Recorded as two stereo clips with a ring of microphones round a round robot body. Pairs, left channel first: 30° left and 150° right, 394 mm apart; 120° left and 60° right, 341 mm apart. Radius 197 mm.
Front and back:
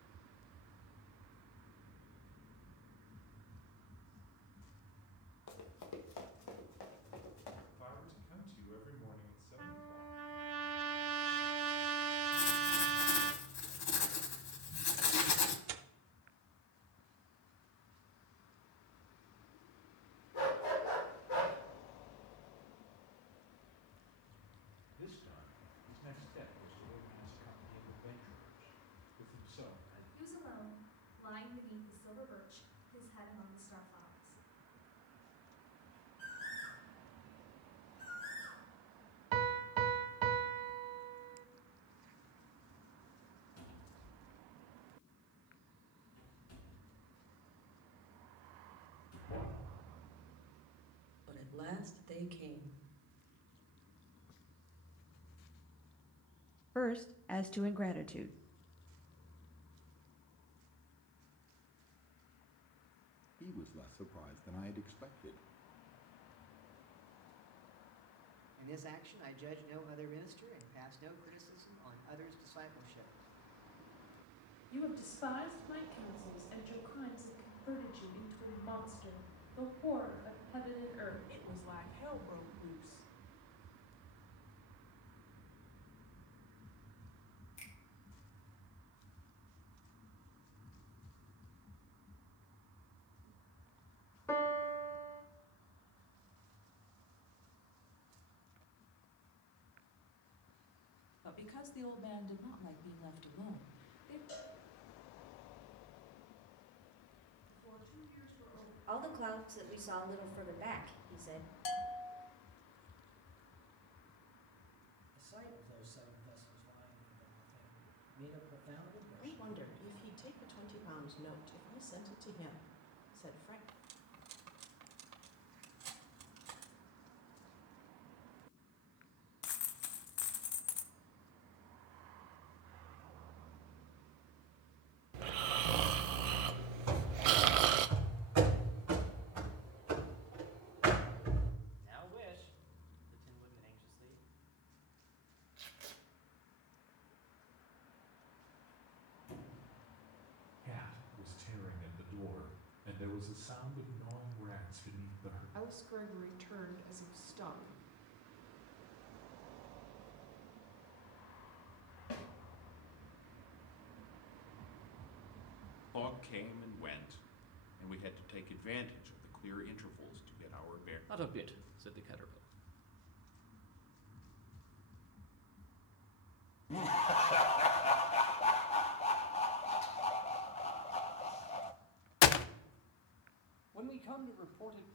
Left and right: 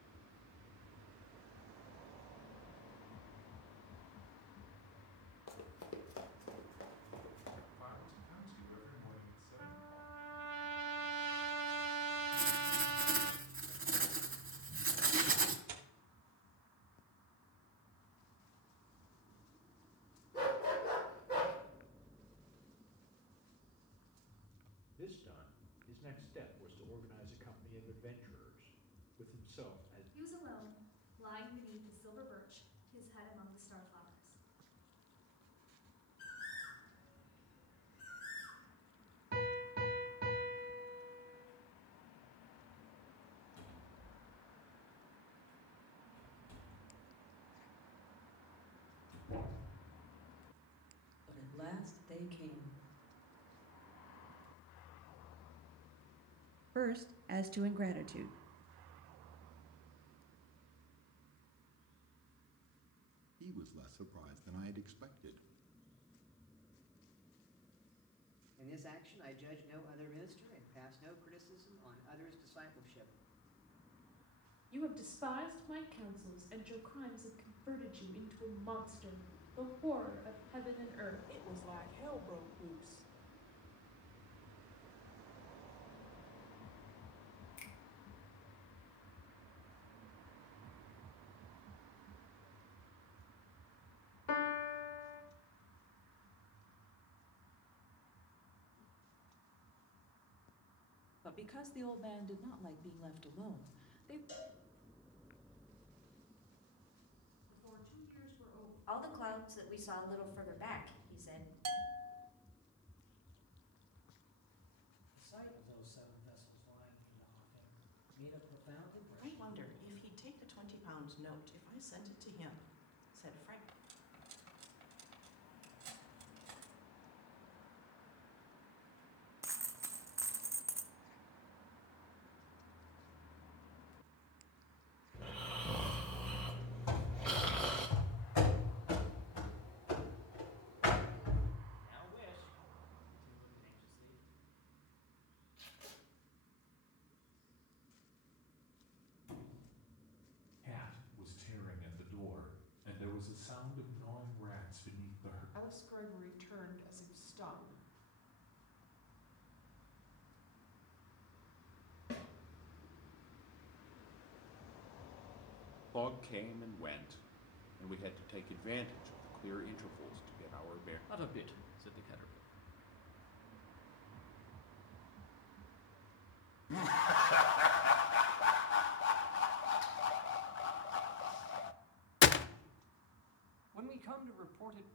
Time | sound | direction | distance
5.5 | running footsteps | 80° left | 1.3 m
7.8 | a man speaking | 100° left | 4 m
9.6 | a trumpet | 110° right | 1.2 m
12.3 | writing | straight ahead | 1.5 m
15.7 | tearing paper | 105° right | 0.8 m
20.3 | a dog barking | 60° left | 6 m
25.0 | a man speaking | 35° left | 1.8 m
30.1 | a woman speaking | 75° left | 5.5 m
36.2 | a bird | 80° left | 5.5 m
39.3 | a piano | 130° right | 1.1 m
43.6 | a cupboard door | 85° left | 4 m
49.3 | a thud | 65° left | 5.5 m
51.3 | a woman speaking | 150° right | 2.5 m
56.8 | a woman speaking | 55° right | 0.6 m
63.4 | a man speaking | 55° right | 0.7 m
68.6 | a man speaking | 150° right | 1.5 m
74.7 | a woman speaking | 25° left | 2 m
81.3 | a woman speaking | 40° left | 2.5 m
87.6 | a finger snap | 100° left | 1.5 m
94.3 | a piano | 115° left | 1.2 m
101.2 | a woman speaking | 35° left | 1.6 m
104.3 | a cowbell | 60° left | 5.5 m
107.5 | a woman speaking | 80° left | 4.5 m
108.9 | a woman speaking | 140° left | 2.5 m
111.7 | a bell | 15° right | 0.9 m
115.1 | a man speaking | 140° left | 3.5 m
119.2 | a woman speaking | 110° left | 2 m
123.7 | cutlery clinking | 110° right | 1.5 m
129.4 | a dropped coin | 20° left | 0.7 m
135.1 | snoring | 150° right | 0.8 m
136.9 | running footsteps | 160° left | 1.9 m
141.8 | a man speaking | 160° left | 2.5 m
145.6 | tape being pulled | 165° right | 2 m
149.3 | a squeak | 85° left | 2 m
150.6 | a man speaking | 145° left | 2 m
155.5 | a woman speaking | 165° left | 2 m
162.1 | a snare drum | 60° left | 2.5 m
165.9 | a man speaking | 45° left | 1.0 m
171.1 | a man speaking | 160° left | 0.7 m
176.7 | laughter | 95° left | 0.6 m
182.2 | a gunshot | 60° left | 0.5 m
183.7 | a man speaking | 45° right | 1.0 m